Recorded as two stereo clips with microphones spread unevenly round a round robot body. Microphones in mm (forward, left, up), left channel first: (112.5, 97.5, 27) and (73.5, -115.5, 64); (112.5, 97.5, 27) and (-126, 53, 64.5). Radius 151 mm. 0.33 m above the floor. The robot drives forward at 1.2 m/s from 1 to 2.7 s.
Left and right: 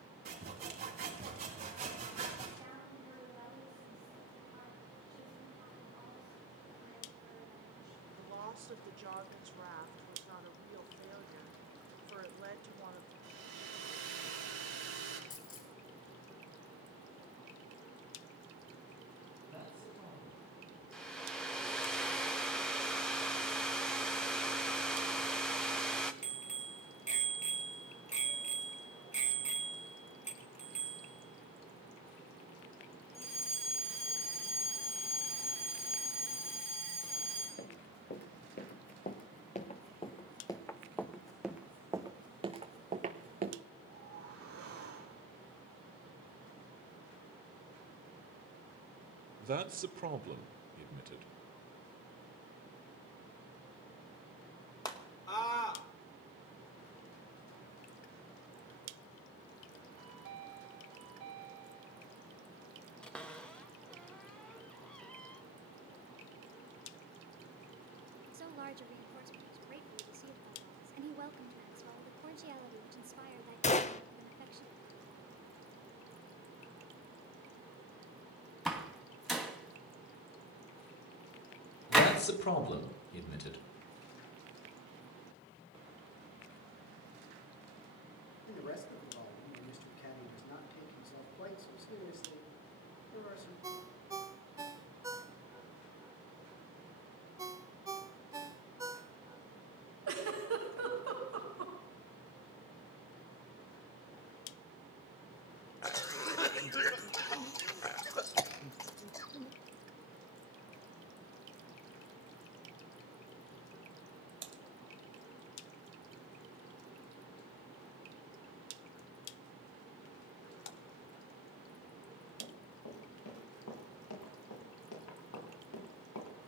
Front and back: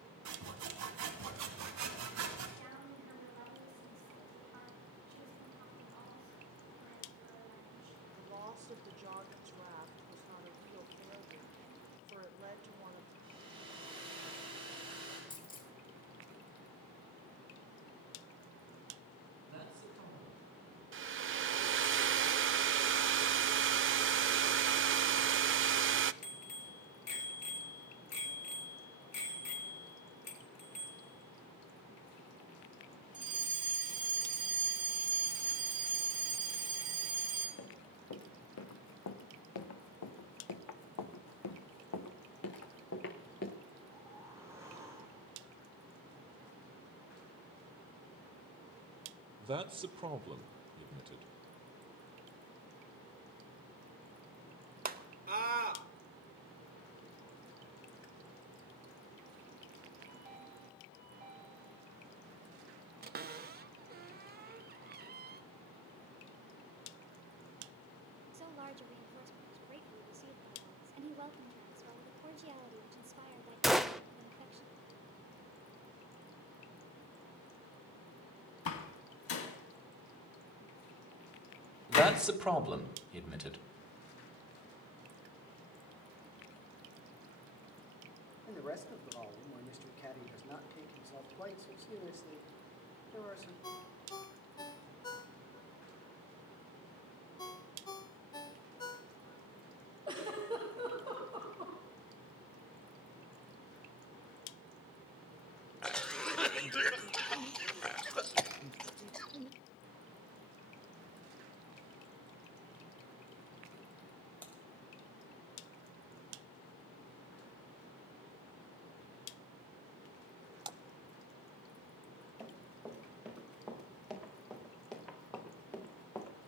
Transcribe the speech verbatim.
The loss of the Joggins raft was not a real failure, for it led to one of the That's the problem, he admitted. Ah! So large a reinforcement was gratefully received by Wallace, and he welcomed Maxwell with a cordiality which inspired that feeling of affection. That's the problem, he admitted. In the rest of the volume, where Mister Caddy does not take himself quite so seriously, there are some...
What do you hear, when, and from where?
0.2 s sawing: 160° right, 3 m; by 2.5 s 165° right, 4.5 m
2.6 s a woman speaking: straight behind, 9 m
8.2 s a woman speaking: 110° right, 1.2 m
13.2 s a hair dryer: 95° right, 6 m
15.3 s a dropped coin: 65° left, 5 m
19.4 s a man speaking: 175° left, 9.5 m
20.9 s a hair dryer: 160° left, 0.7 m
26.2 s a bicycle bell: 25° left, 4.5 m
33.1 s a fire alarm: 165° left, 7.5 m
37.6 s running footsteps: 40° left, 2.5 m; by 43.6 s 55° right, 2.0 m
43.9 s a whoosh: 90° right, 3.5 m
49.4 s a man speaking: 105° right, 0.9 m
54.9 s a scream: 140° left, 1.7 m
60.0 s a chime: 105° right, 9 m
63.0 s a cupboard door: 150° left, 0.7 m
68.3 s a woman speaking: 110° right, 0.9 m
73.6 s a gunshot: 90° left, 0.8 m
78.7 s a door slam: 5° right, 2.5 m
81.9 s a man speaking: 100° left, 2.5 m
88.5 s a man speaking: 85° left, 3.5 m
93.6 s a ringtone: 20° right, 0.8 m
100.1 s a giggle: 95° right, 6 m
105.8 s a cough: 70° left, 0.9 m
108.5 s a finger snap: 110° left, 9 m
114.4 s typing on a keyboard: 65° right, 1.3 m
120.7 s a splash: 115° left, 0.7 m
122.4 s running footsteps: 110° left, 5.5 m; by 126.5 s 90° left, 4 m